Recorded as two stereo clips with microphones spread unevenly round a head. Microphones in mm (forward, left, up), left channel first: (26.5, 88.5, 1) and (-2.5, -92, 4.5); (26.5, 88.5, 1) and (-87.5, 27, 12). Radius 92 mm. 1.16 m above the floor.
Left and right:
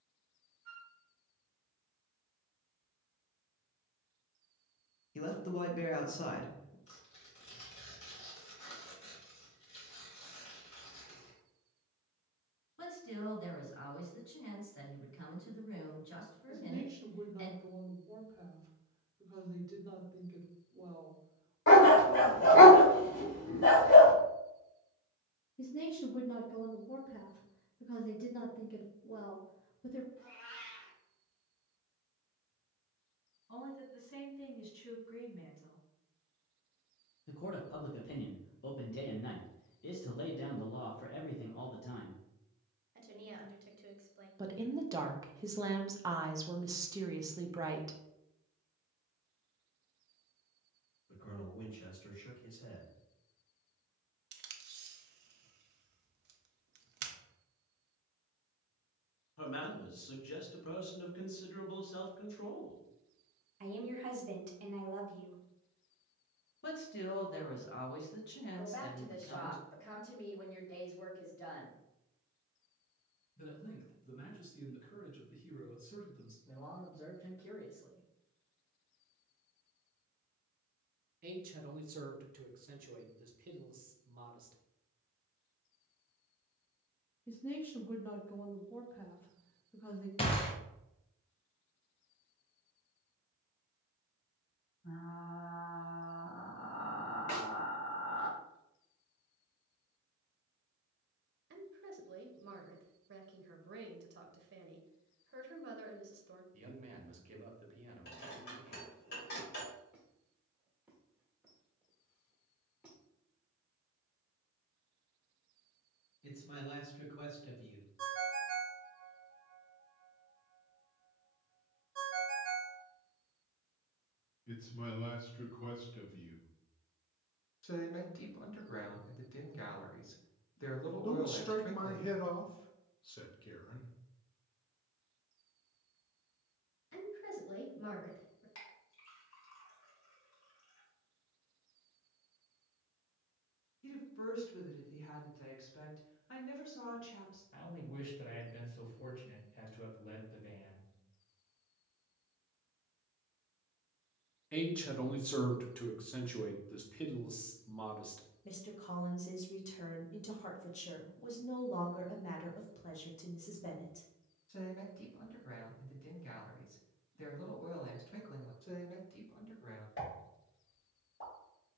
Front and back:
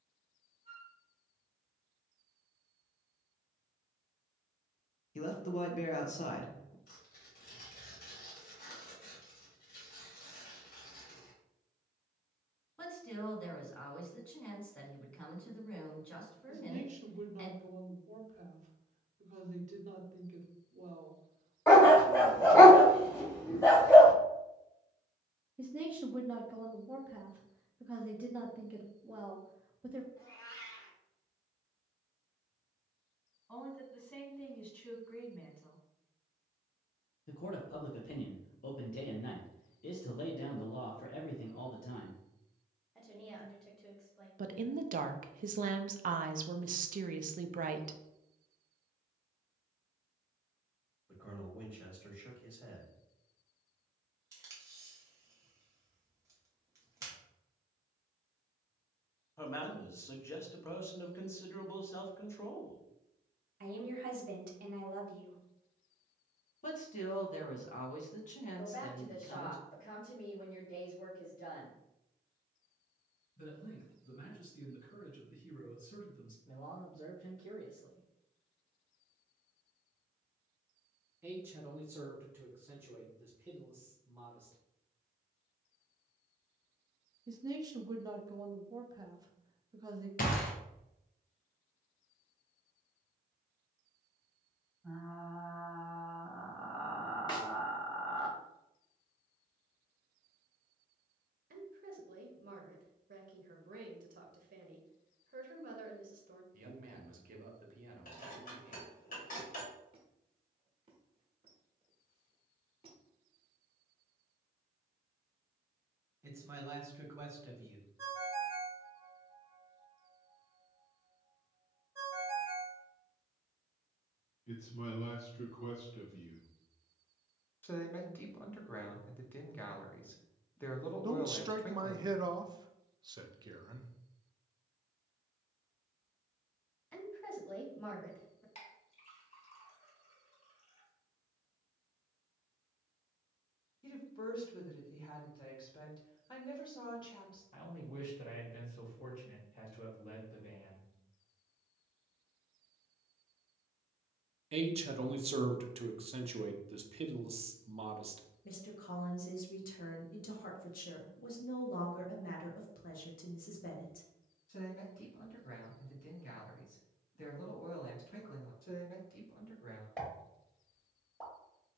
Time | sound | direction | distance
0.7 | a flute | 90° right | 0.6 m
5.2 | a man speaking | 35° left | 0.7 m
6.9 | tearing paper | 20° left | 1.4 m
12.8 | a woman speaking | 105° left | 1.8 m
16.5 | a woman speaking | 170° right | 1.0 m
21.7 | a dog barking | 100° left | 1.7 m
25.6 | a woman speaking | 130° left | 0.7 m
30.2 | a cat meowing | 90° left | 1.3 m
33.5 | a woman speaking | 105° left | 1.9 m
37.3 | a man speaking | 45° left | 0.6 m
43.0 | a woman speaking | 60° right | 0.9 m
44.4 | a woman speaking | 175° right | 0.5 m
51.1 | a man speaking | 115° left | 1.4 m
54.3 | tape being pulled | 85° right | 0.5 m
59.4 | a man speaking | 100° left | 1.1 m
63.6 | a woman speaking | 155° right | 1.0 m
66.6 | a woman speaking | 50° left | 0.9 m
68.6 | a woman speaking | 5° left | 1.0 m
73.4 | a man speaking | 35° left | 1.9 m
76.5 | a man speaking | 20° left | 1.2 m
81.2 | a man speaking | 75° right | 0.8 m
87.3 | a woman speaking | 155° left | 0.8 m
90.2 | a gunshot | 20° left | 0.7 m
94.8 | frying | 115° left | 1.3 m
97.3 | a snare drum | 85° left | 1.6 m
101.5 | a woman speaking | 130° right | 0.8 m
106.5 | a man speaking | 150° right | 0.9 m
108.0 | dishes clattering | 45° left | 1.7 m
109.9 | a squeak | straight behind | 1.1 m
116.2 | a man speaking | 135° left | 1.2 m
118.0 | a ringtone | 75° right | 0.6 m
124.5 | a man speaking | 40° left | 0.9 m
127.6 | a man speaking | 105° left | 1.0 m
131.0 | a man speaking | 150° left | 0.6 m
136.9 | a woman speaking | 105° left | 1.8 m
138.6 | a clink | 65° left | 1.5 m
143.8 | a woman speaking | 80° left | 1.5 m
147.5 | a man speaking | 40° left | 1.8 m
154.5 | a man speaking | 165° left | 0.7 m
158.4 | a woman speaking | 30° left | 0.9 m
164.5 | a man speaking | 35° left | 1.9 m
168.6 | a man speaking | 20° left | 1.2 m
170.0 | a pop | 110° left | 1.4 m